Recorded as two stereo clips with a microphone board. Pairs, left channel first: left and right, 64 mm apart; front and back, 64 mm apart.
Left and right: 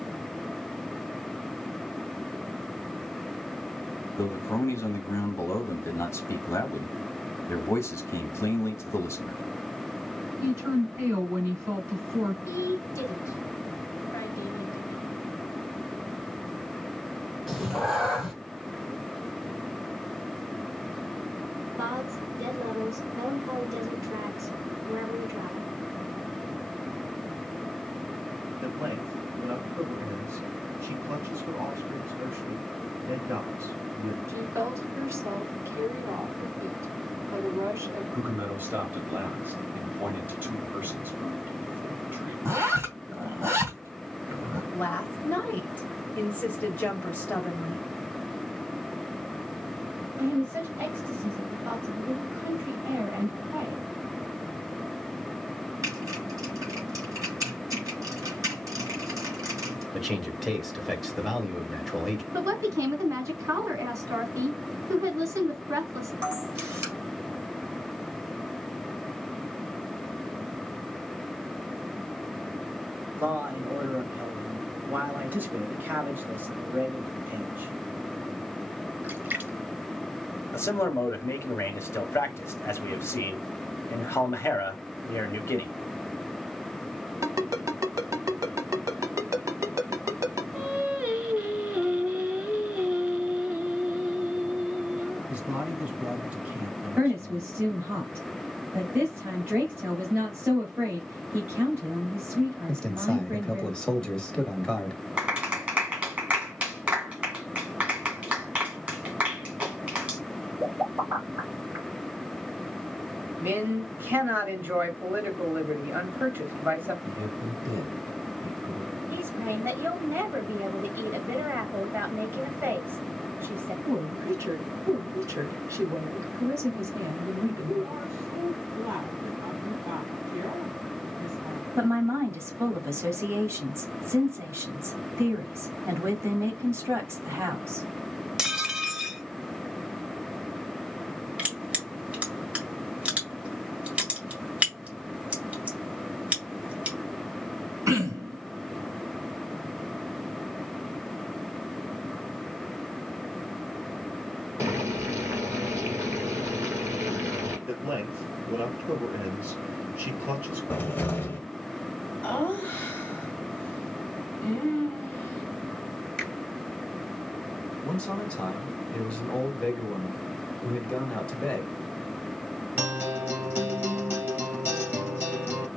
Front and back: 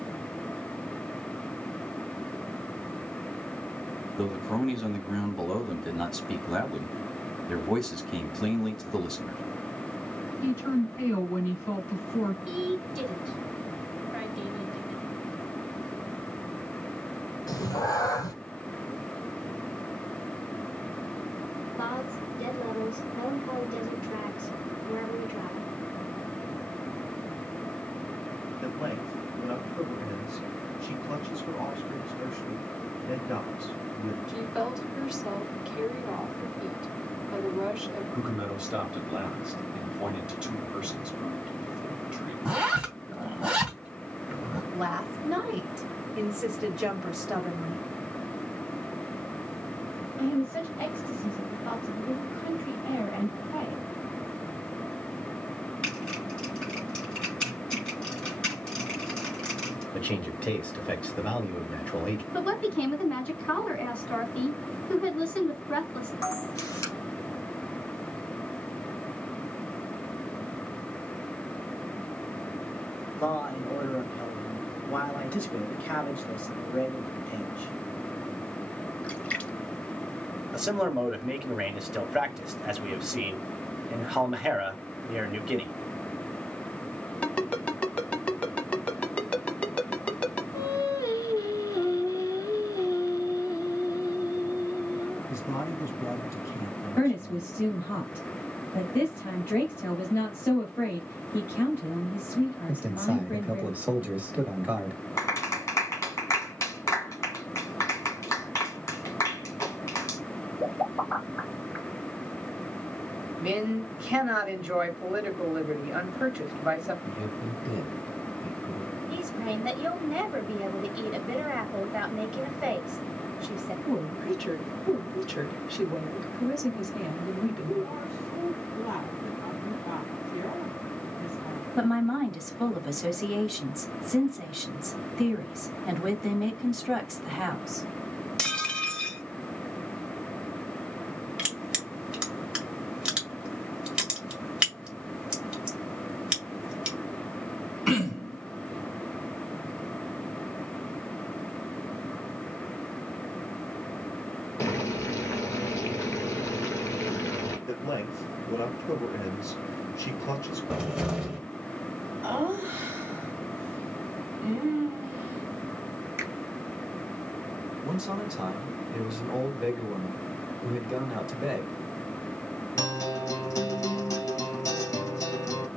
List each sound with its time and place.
4.2 s a man speaking: 80° left, 1.2 m
10.4 s a woman speaking: 50° right, 2 m
12.4 s a woman speaking: 105° left, 1.7 m
17.5 s a cat meowing: 5° right, 0.9 m
21.8 s a woman speaking: 65° right, 3.5 m
28.6 s a man speaking: 75° right, 1.7 m
34.3 s a woman speaking: 100° right, 1.5 m
38.1 s a man speaking: 115° right, 1.3 m
42.5 s a zipper: 110° right, 1.8 m
44.7 s a woman speaking: 110° left, 1.1 m
50.2 s a woman speaking: 55° right, 1.2 m
55.8 s typing on a keyboard: 70° right, 3 m
59.9 s a man speaking: straight ahead, 1.3 m
62.3 s a woman speaking: 65° right, 2 m
66.2 s a camera shutter: 45° right, 2.5 m
73.2 s a man speaking: 55° right, 1.1 m
79.0 s a splash: 55° right, 0.7 m
80.5 s a man speaking: 105° left, 1.2 m
87.2 s a ringtone: 70° right, 0.9 m
90.5 s singing: 25° right, 1.4 m
95.3 s a man speaking: 30° right, 2.5 m
97.0 s a woman speaking: 40° right, 2.5 m
102.7 s a man speaking: 150° left, 1.3 m
105.2 s a clap: 25° right, 2 m
110.6 s a pop: 70° right, 3 m
113.4 s a man speaking: 115° right, 1.3 m
117.0 s a man speaking: 65° right, 2.5 m
119.1 s a woman speaking: 110° right, 1.8 m
123.8 s a woman speaking: 85° right, 1.7 m
127.6 s a woman speaking: 45° right, 1.9 m
131.8 s a woman speaking: 85° right, 1.6 m
138.4 s dishes clattering: 30° right, 0.8 m
141.4 s crushing: 120° right, 1.6 m
147.9 s throat clearing: 80° right, 2.5 m
154.6 s boiling: 45° right, 2 m
157.7 s a man speaking: 35° right, 3.5 m
160.7 s a cupboard door: 115° left, 0.9 m
162.2 s laughter: 140° left, 1.8 m
166.2 s a finger snap: 165° left, 1.8 m
167.8 s a man speaking: 120° left, 1.4 m
172.8 s a guitar: 40° right, 2.5 m